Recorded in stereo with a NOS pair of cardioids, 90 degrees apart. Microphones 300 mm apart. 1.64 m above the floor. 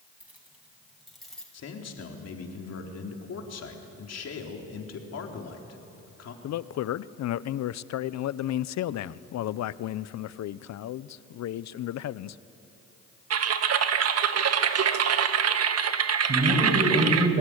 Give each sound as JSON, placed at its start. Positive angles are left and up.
{"t": 0.2, "sound": "keys jangling", "azimuth_deg": -5, "distance_m": 6.5}
{"t": 1.5, "sound": "a man speaking", "azimuth_deg": 55, "distance_m": 4.0}
{"t": 6.4, "sound": "a man speaking", "azimuth_deg": 65, "distance_m": 0.8}
{"t": 13.3, "sound": "typing on a keyboard", "azimuth_deg": -55, "distance_m": 1.5}
{"t": 16.3, "sound": "a man speaking", "azimuth_deg": -40, "distance_m": 10.0}